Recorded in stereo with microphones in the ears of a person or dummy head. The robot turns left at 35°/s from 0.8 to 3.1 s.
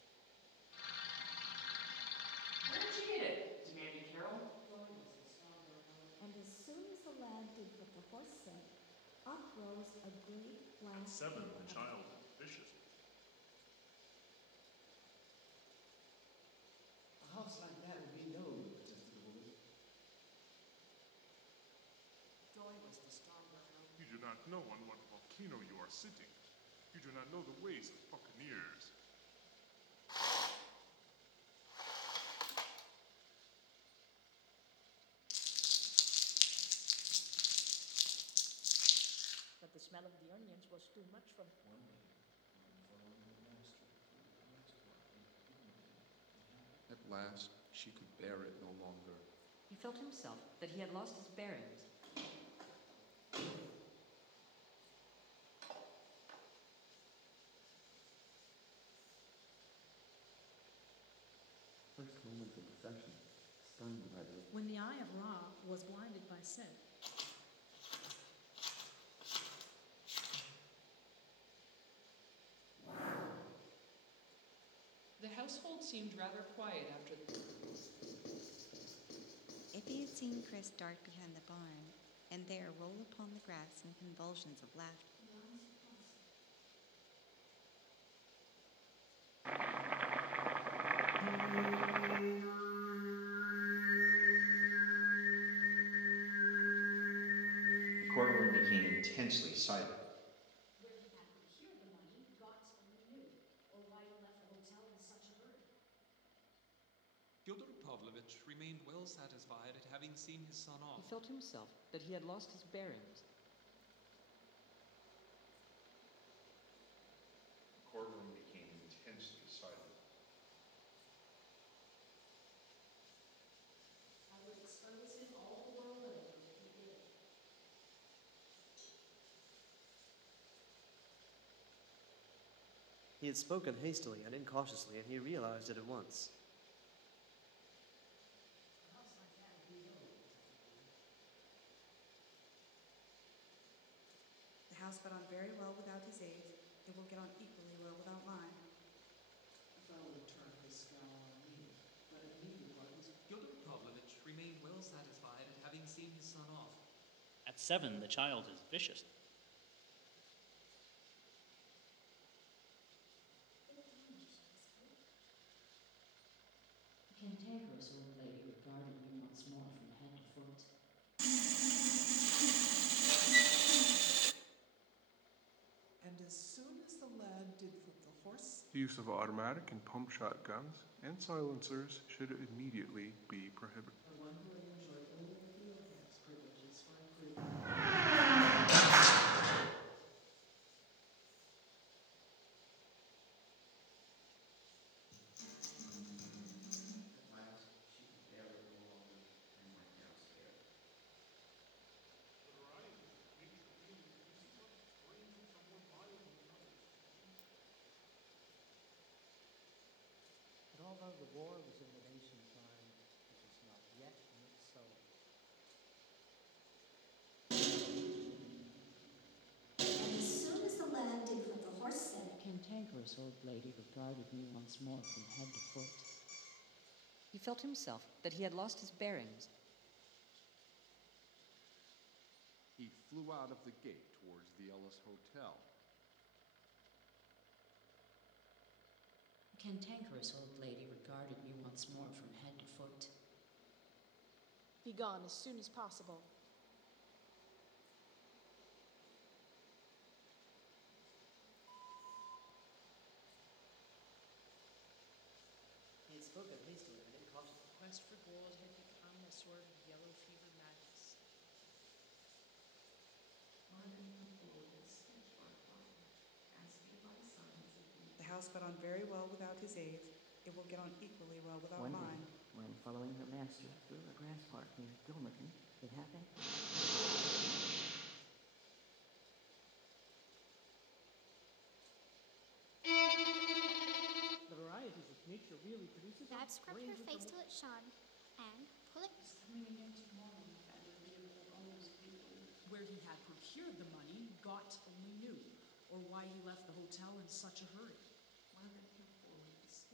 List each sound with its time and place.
2.7 s a woman speaking: 15° left (ahead or behind), 8.5 m; by 4.5 s 30° left (ahead or behind), 8.5 m
4.7 s a woman speaking: 30° left (ahead or behind), 5 m
6.2 s a woman speaking: 25° left (ahead or behind), 1.2 m
10.9 s a man speaking: 70° left (ahead or behind), 1.6 m
17.2 s a man speaking: 35° left (ahead or behind), 2 m
22.5 s a woman speaking: 80° right, 2.5 m
24.0 s a man speaking: 65° right (ahead or behind), 1.1 m
30.1 s a rattle: 20° left (ahead or behind), 0.8 m
35.3 s crumpling: 75° left (ahead or behind), 1.7 m
39.6 s a woman speaking: 35° right (ahead or behind), 0.8 m
41.6 s a man speaking: 35° right (ahead or behind), 3 m
46.9 s a man speaking: 60° right (ahead or behind), 1.1 m
49.7 s a man speaking: 5° right (ahead or behind), 1.4 m
52.0 s a door slam: 20° right (ahead or behind), 3 m
55.6 s cutlery clinking: 40° right (ahead or behind), 1.8 m
62.0 s a man speaking: 5° right (ahead or behind), 1.4 m
64.5 s a woman speaking: 65° left (ahead or behind), 1.3 m
67.0 s scissors: 30° left (ahead or behind), 1.6 m
72.7 s a whoosh: 35° left (ahead or behind), 3.5 m
75.2 s a woman speaking: 40° right (ahead or behind), 2.0 m
77.3 s writing: 65° left (ahead or behind), 3.5 m
79.7 s a woman speaking: 60° left (ahead or behind), 0.5 m
85.2 s a woman speaking: 45° left (ahead or behind), 3.5 m
89.5 s chopping: 5° right (ahead or behind), 0.7 m
91.2 s singing: 55° left (ahead or behind), 3.5 m
98.0 s a man speaking: 15° right (ahead or behind), 2 m
100.8 s a woman speaking: 20° left (ahead or behind), 6 m
107.5 s a man speaking: 60° right (ahead or behind), 1.1 m
111.0 s a man speaking: 30° left (ahead or behind), 0.6 m
117.8 s a man speaking: 5° left (ahead or behind), 5 m
124.3 s a woman speaking: 60° left (ahead or behind), 9.5 m
128.8 s a cowbell: 65° left (ahead or behind), 7 m
133.2 s a man speaking: 35° right (ahead or behind), 0.6 m
138.8 s a man speaking: 45° left (ahead or behind), 8.5 m
144.7 s a woman speaking: 60° left (ahead or behind), 1.7 m
149.8 s a woman speaking: 65° left (ahead or behind), 4 m
153.3 s a man speaking: 85° left, 1.8 m
157.5 s a man speaking: 35° right (ahead or behind), 0.6 m
163.7 s a woman speaking: 80° left, 6.5 m
167.1 s a woman speaking: 50° left (ahead or behind), 2.5 m
171.2 s sawing: 65° right (ahead or behind), 0.5 m
173.3 s a flute: centre (ahead or behind), 0.5 m
176.0 s a woman speaking: 55° right (ahead or behind), 1.9 m
178.7 s a man speaking: 15° right (ahead or behind), 0.6 m
184.0 s a woman speaking: 45° left (ahead or behind), 8.5 m
187.4 s a door slam: 15° right (ahead or behind), 0.6 m
188.7 s crushing: 65° left (ahead or behind), 8.5 m
195.1 s a guitar: 65° left (ahead or behind), 3.5 m
197.1 s a man speaking: 60° left (ahead or behind), 8.5 m
202.4 s a man speaking: 5° right (ahead or behind), 4.5 m
207.4 s a ringtone: 45° right (ahead or behind), 2.5 m
210.7 s a man speaking: 25° right (ahead or behind), 1.1 m
217.5 s a rattle: 30° right (ahead or behind), 0.7 m
220.0 s a woman speaking: 80° left, 6 m
222.3 s a woman speaking: 45° left (ahead or behind), 0.6 m
225.0 s a squeak: 50° left (ahead or behind), 6 m
227.3 s a man speaking: 15° right (ahead or behind), 0.5 m
232.8 s a man speaking: 75° right (ahead or behind), 0.6 m
239.5 s a woman speaking: 60° right (ahead or behind), 1.9 m
244.8 s a woman speaking: 20° right (ahead or behind), 0.7 m
251.7 s a flute: 70° right (ahead or behind), 1.5 m
256.1 s a man speaking: 35° right (ahead or behind), 1.8 m
257.7 s a woman speaking: 55° left (ahead or behind), 1.3 m
263.7 s a woman speaking: 60° left (ahead or behind), 8 m
268.2 s a woman speaking: 40° left (ahead or behind), 0.9 m
271.8 s a man speaking: 15° right (ahead or behind), 0.8 m
276.4 s an explosion: centre (ahead or behind), 1.7 m
282.8 s a violin: 55° left (ahead or behind), 0.5 m
284.5 s a man speaking: 15° left (ahead or behind), 0.8 m
286.3 s a woman speaking: 75° right (ahead or behind), 0.7 m
289.2 s a woman speaking: 5° left (ahead or behind), 5 m
292.6 s a woman speaking: 75° left (ahead or behind), 1.3 m
298.5 s a woman speaking: 70° left (ahead or behind), 2 m